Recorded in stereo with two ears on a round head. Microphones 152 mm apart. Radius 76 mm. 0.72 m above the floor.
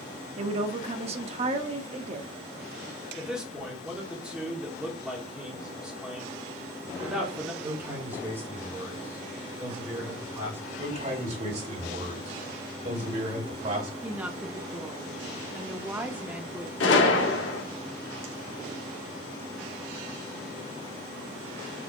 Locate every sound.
0.4 s a woman speaking: 35° right (ahead or behind), 0.7 m
3.2 s a man speaking: 5° right (ahead or behind), 1.5 m
7.6 s a man speaking: 15° right (ahead or behind), 2.5 m
10.8 s a man speaking: 40° right (ahead or behind), 3.5 m
14.0 s a woman speaking: 10° right (ahead or behind), 0.5 m
16.8 s a gunshot: 80° left, 1.0 m